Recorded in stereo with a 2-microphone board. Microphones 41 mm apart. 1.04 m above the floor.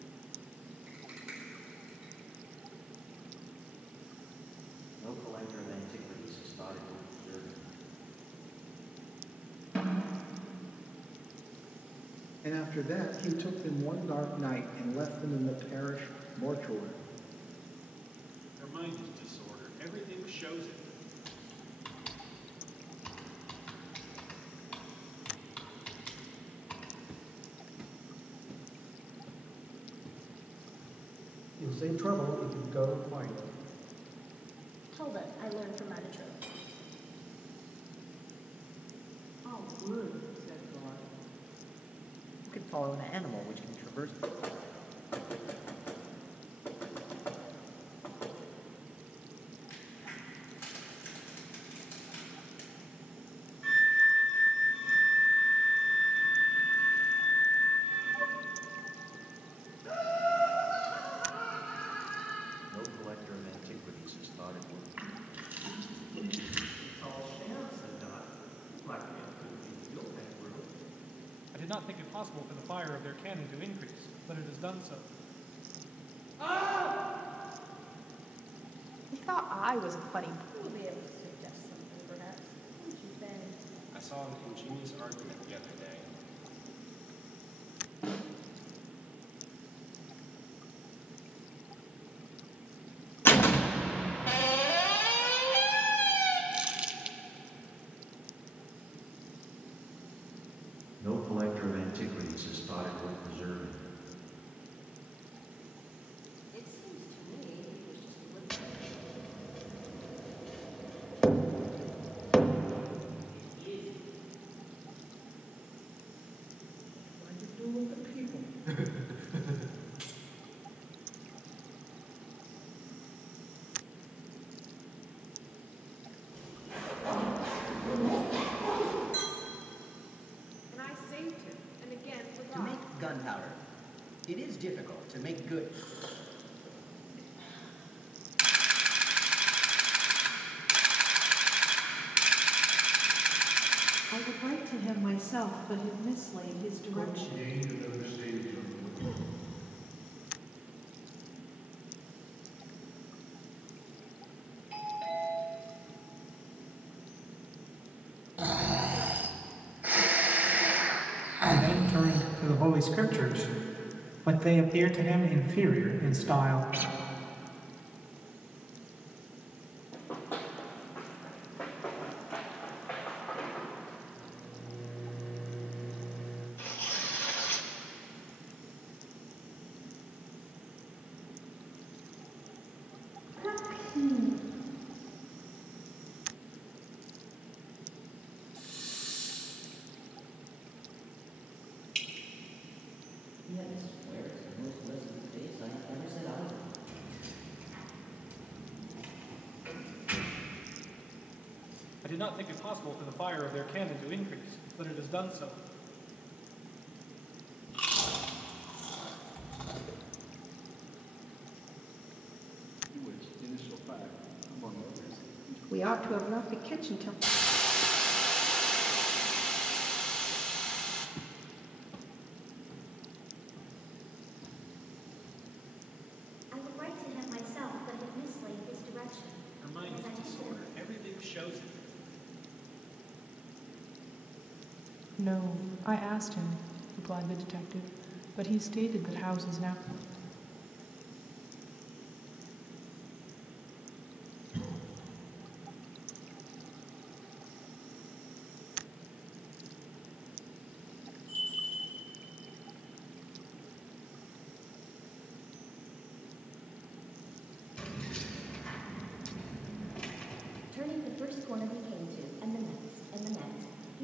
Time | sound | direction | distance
0.9 | a rattle | 25° right (ahead or behind) | 4.5 m
5.0 | a man speaking | 35° left (ahead or behind) | 2.5 m
9.8 | a snare drum | 25° left (ahead or behind) | 5 m
12.4 | a man speaking | 65° left (ahead or behind) | 1.4 m
18.6 | a man speaking | 20° right (ahead or behind) | 2 m
21.2 | typing on a keyboard | 35° left (ahead or behind) | 1.5 m
27.1 | footsteps | 20° right (ahead or behind) | 1.0 m
31.6 | a man speaking | 30° right (ahead or behind) | 1.7 m
34.9 | a woman speaking | 20° left (ahead or behind) | 1.5 m
36.4 | cutlery clinking | 50° right (ahead or behind) | 1.9 m
39.4 | a woman speaking | 25° left (ahead or behind) | 2 m
42.5 | a man speaking | 55° left (ahead or behind) | 0.7 m
44.2 | knocking | 65° left (ahead or behind) | 1.3 m
49.7 | a crack | 90° left | 4 m
53.6 | a flute | 5° left (ahead or behind) | 4 m
59.9 | laughter | 65° left (ahead or behind) | 1.8 m
62.7 | a man speaking | 45° right (ahead or behind) | 1.2 m
65.0 | crushing | 50° right (ahead or behind) | 1.9 m
66.8 | a man speaking | 40° left (ahead or behind) | 3.5 m
71.5 | a man speaking | 35° right (ahead or behind) | 0.6 m
76.4 | a scream | 15° left (ahead or behind) | 3 m
79.1 | a woman speaking | centre (ahead or behind) | 0.7 m
80.5 | a woman speaking | 75° right (ahead or behind) | 0.9 m
83.9 | a man speaking | 10° right (ahead or behind) | 1.7 m
88.0 | a snare drum | 35° left (ahead or behind) | 0.8 m
93.2 | a door slam | 65° left (ahead or behind) | 0.8 m
96.5 | crumpling | 30° right (ahead or behind) | 0.9 m
101.0 | a man speaking | 30° right (ahead or behind) | 3 m
106.5 | a woman speaking | 55° left (ahead or behind) | 3 m
108.5 | tapping | 15° left (ahead or behind) | 0.9 m
113.3 | a man speaking | 60° left (ahead or behind) | 3 m
117.0 | a woman speaking | 25° right (ahead or behind) | 3 m
118.7 | laughter | 55° right (ahead or behind) | 1.5 m
120.0 | keys jangling | 15° right (ahead or behind) | 1.8 m
126.3 | a zipper | 20° left (ahead or behind) | 5 m
129.1 | a clink | 75° left (ahead or behind) | 3 m
130.7 | a woman speaking | 65° left (ahead or behind) | 1.6 m
132.5 | a man speaking | 15° left (ahead or behind) | 1.1 m
135.7 | a gasp | 40° left (ahead or behind) | 2.0 m
138.4 | a camera shutter | 25° right (ahead or behind) | 1.0 m
144.1 | a woman speaking | 65° left (ahead or behind) | 1.3 m
146.9 | a man speaking | 60° left (ahead or behind) | 5.5 m
149.0 | a cough | 50° left (ahead or behind) | 3.5 m
154.7 | a doorbell | 25° right (ahead or behind) | 4.5 m
158.4 | snoring | 45° right (ahead or behind) | 0.8 m
161.5 | a man speaking | 20° right (ahead or behind) | 1.9 m
166.7 | a guitar | 60° right (ahead or behind) | 0.5 m
169.9 | running footsteps | 50° left (ahead or behind) | 1.8 m
174.1 | a microwave | 30° left (ahead or behind) | 1.1 m
176.6 | tearing paper | 70° left (ahead or behind) | 1.2 m
183.3 | a child speaking | 35° right (ahead or behind) | 5.5 m
188.6 | a hiss | 40° left (ahead or behind) | 1.6 m
191.9 | dripping | 15° left (ahead or behind) | 1.2 m
193.5 | a man speaking | 35° right (ahead or behind) | 4 m
196.9 | keys jangling | 45° right (ahead or behind) | 2.5 m
202.0 | a man speaking | 45° left (ahead or behind) | 0.9 m
207.7 | chewing | 45° left (ahead or behind) | 1.1 m
212.9 | a man speaking | 35° left (ahead or behind) | 1.9 m
215.7 | a woman speaking | 25° left (ahead or behind) | 1.3 m
217.2 | a hiss | 25° left (ahead or behind) | 1.0 m
221.2 | footsteps | 15° right (ahead or behind) | 1.1 m
226.5 | a woman speaking | 30° right (ahead or behind) | 4 m
229.6 | a man speaking | 10° left (ahead or behind) | 1.6 m
235.2 | a woman speaking | centre (ahead or behind) | 0.8 m
239.8 | a cough | 45° right (ahead or behind) | 3 m
244.5 | a cough | 40° right (ahead or behind) | 4 m
251.3 | a bell | 65° left (ahead or behind) | 2 m
257.8 | keys jangling | 40° left (ahead or behind) | 2.5 m
260.7 | a woman speaking | 45° right (ahead or behind) | 1.8 m